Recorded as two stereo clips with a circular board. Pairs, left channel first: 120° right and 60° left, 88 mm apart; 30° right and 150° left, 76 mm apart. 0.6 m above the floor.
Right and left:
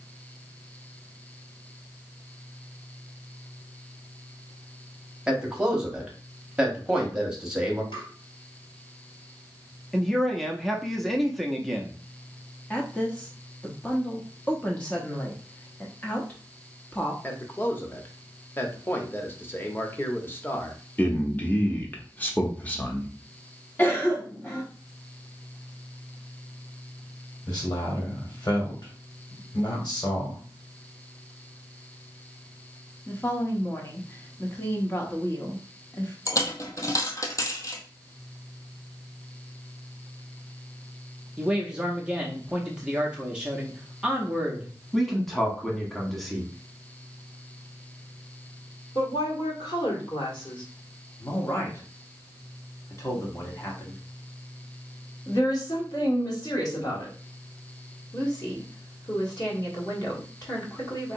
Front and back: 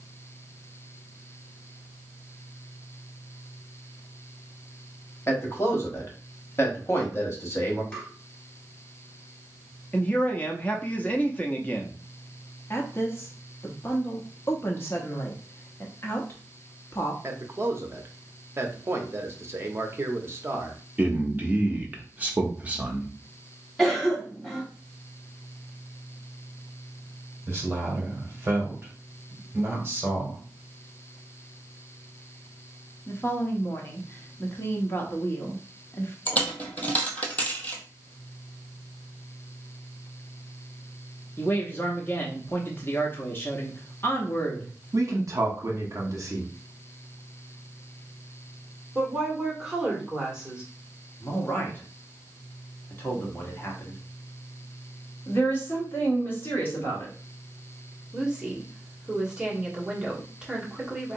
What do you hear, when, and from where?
5.3 s a man speaking: 15° right, 1.2 m
7.9 s tapping: 110° right, 2.0 m
9.9 s a man speaking: 35° right, 0.6 m
12.7 s a woman speaking: 55° right, 0.7 m
17.2 s a man speaking: 175° right, 0.8 m
21.0 s a man speaking: 165° right, 0.8 m
23.8 s a cough: 110° right, 1.2 m
27.5 s a man speaking: 155° right, 1.7 m
33.1 s a woman speaking: 70° right, 0.9 m
36.3 s a dropped coin: 90° right, 0.8 m
41.4 s a man speaking: 10° right, 0.6 m
44.9 s a man speaking: 155° left, 0.9 m
49.0 s a woman speaking: 130° right, 1.8 m
51.2 s a man speaking: 80° right, 1.3 m
55.3 s a woman speaking: 85° right, 1.6 m
58.1 s a woman speaking: 130° right, 1.4 m